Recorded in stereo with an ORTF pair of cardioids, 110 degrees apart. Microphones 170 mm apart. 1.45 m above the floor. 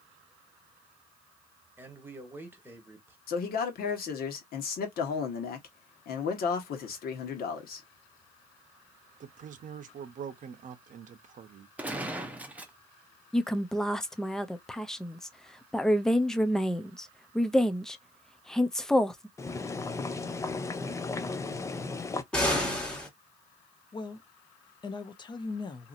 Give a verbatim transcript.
And we await a reply. So he got a pair of scissors and snipped a hole in the neck and went off with his three hundred dollars. The prisoners were broken up into parties. You can blast my other passions, but revenge remains. Revenge, henceforth. Well, and I will tell you now.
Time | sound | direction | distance
1.8 | a man speaking | 15° right | 1.3 m
3.3 | a man speaking | 60° left | 1.4 m
9.2 | a man speaking | 50° right | 0.8 m
11.8 | a gunshot | 10° right | 0.8 m
13.3 | a woman speaking | 5° left | 0.5 m
19.4 | boiling | 15° left | 0.5 m
22.3 | an explosion | 5° left | 1.3 m
23.9 | a woman speaking | 25° left | 0.8 m